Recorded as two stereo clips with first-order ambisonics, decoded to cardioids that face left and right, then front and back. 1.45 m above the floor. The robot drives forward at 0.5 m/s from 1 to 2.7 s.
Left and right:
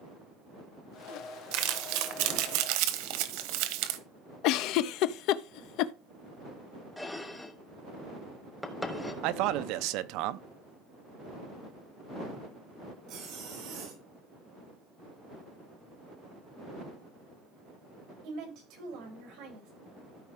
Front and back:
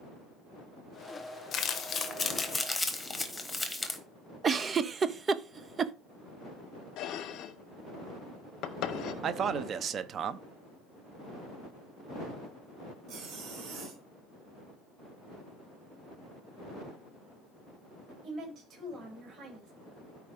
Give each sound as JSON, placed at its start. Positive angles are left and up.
{"t": 1.5, "sound": "crumpling", "azimuth_deg": -60, "distance_m": 1.3}
{"t": 4.4, "sound": "a giggle", "azimuth_deg": 110, "distance_m": 0.5}
{"t": 7.0, "sound": "dishes clattering", "azimuth_deg": 10, "distance_m": 0.9}
{"t": 9.2, "sound": "a man speaking", "azimuth_deg": -120, "distance_m": 0.6}
{"t": 13.1, "sound": "a zipper", "azimuth_deg": -135, "distance_m": 5.5}
{"t": 18.2, "sound": "a woman speaking", "azimuth_deg": -120, "distance_m": 6.5}